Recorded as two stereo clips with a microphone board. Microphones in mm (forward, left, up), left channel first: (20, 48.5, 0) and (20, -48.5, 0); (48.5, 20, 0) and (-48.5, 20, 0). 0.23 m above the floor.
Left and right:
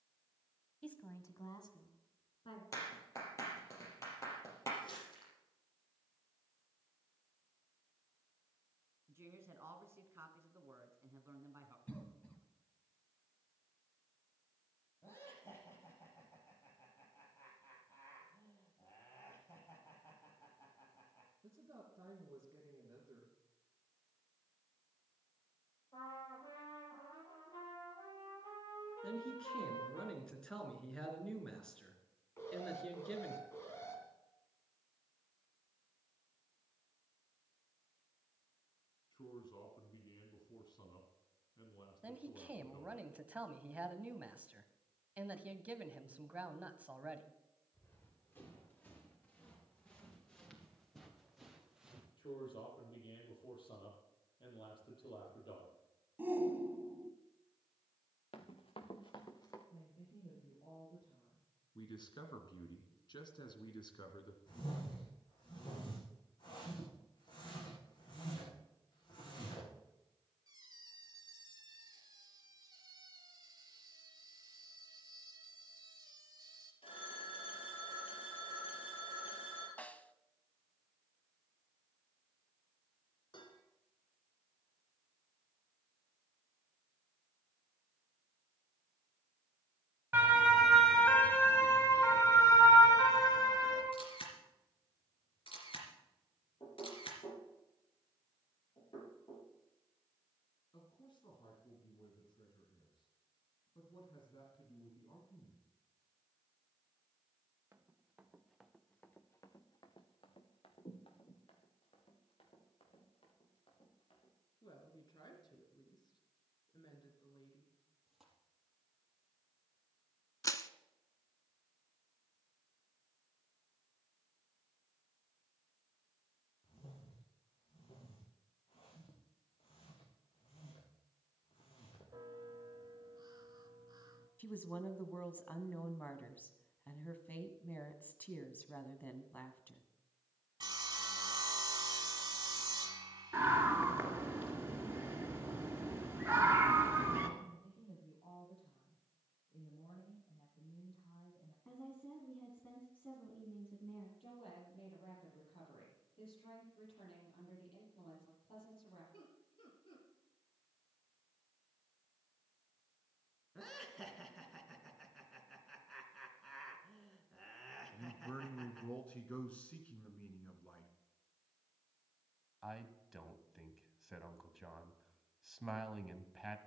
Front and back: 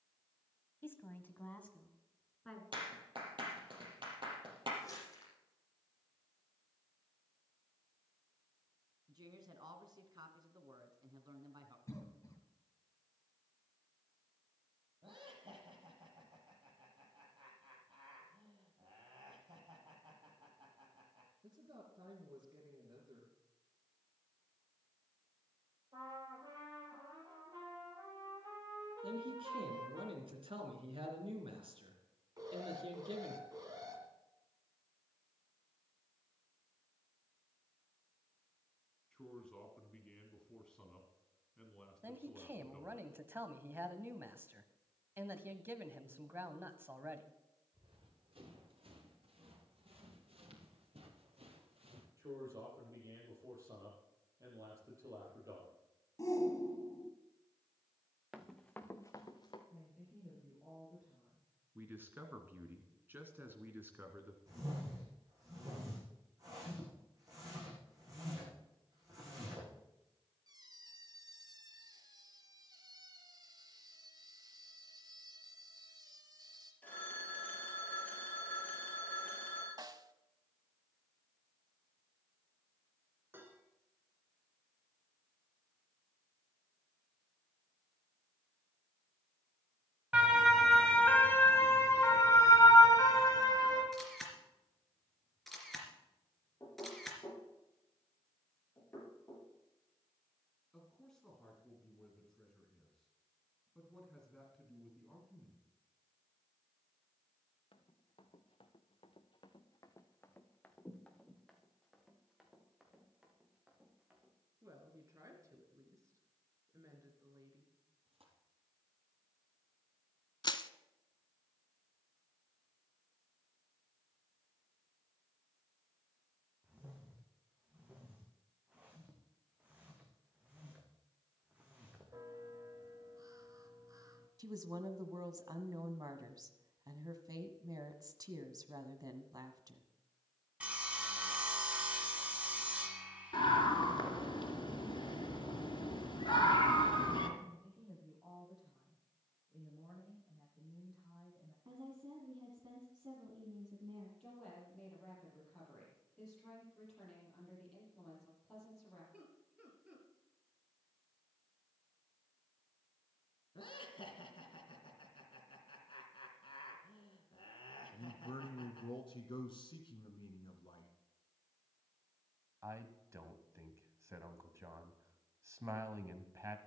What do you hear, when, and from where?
0.8 s a woman speaking: 25° left, 1.3 m; by 2.6 s 85° left, 3 m
2.7 s a clap: 145° left, 4.5 m
4.8 s crumpling: 55° left, 5.5 m
9.1 s a woman speaking: 145° right, 2.0 m
11.9 s a cough: 25° left, 2 m
15.0 s laughter: 150° left, 6 m
21.4 s a woman speaking: 140° right, 3 m
25.9 s a trumpet: 135° left, 7.5 m
29.0 s a man speaking: 170° left, 3 m
32.4 s an alarm: 145° left, 3 m
39.1 s a man speaking: 80° left, 1.7 m
42.0 s a man speaking: 145° right, 1.1 m
47.7 s running footsteps: 155° left, 5.5 m; by 52.1 s 170° right, 3 m
52.2 s a man speaking: 125° left, 6 m
56.2 s a shout: 30° right, 1.3 m
58.3 s running footsteps: 100° left, 1.5 m; by 59.6 s 35° left, 1.9 m
59.7 s a woman speaking: 95° left, 5.5 m
61.8 s a man speaking: 115° left, 2 m
64.5 s a whoosh: 125° left, 7.5 m
70.5 s a squeak: 135° right, 1.6 m
76.8 s a phone ringing: 75° left, 3 m
79.8 s a snare drum: 160° left, 0.6 m
83.3 s dishes clattering: 115° left, 2 m
90.1 s a siren: 120° right, 2 m; by 93.8 s 50° left, 5.5 m
93.9 s a camera shutter: 90° left, 3 m
96.6 s knocking: 65° left, 4.5 m
100.7 s a man speaking: 85° left, 3 m
107.7 s running footsteps: 20° right, 1.9 m; by 114.3 s 105° left, 5 m
114.6 s a woman speaking: 125° left, 3 m
118.1 s tearing paper: straight behind, 4 m
120.4 s crushing: 40° left, 0.6 m
126.6 s a whoosh: 105° left, 3 m
132.1 s a bell: 130° right, 1.3 m
134.4 s a woman speaking: 155° left, 1.4 m
140.6 s sawing: 105° right, 1.5 m
143.3 s a scream: 20° right, 2.5 m
147.4 s a woman speaking: 95° left, 9.5 m
151.7 s a woman speaking: 160° left, 2.5 m
154.2 s a woman speaking: 85° left, 7 m
159.1 s laughter: 105° left, 4.5 m
163.6 s laughter: 5° left, 3 m
167.9 s a man speaking: 15° left, 2 m
172.6 s a man speaking: 175° right, 1.2 m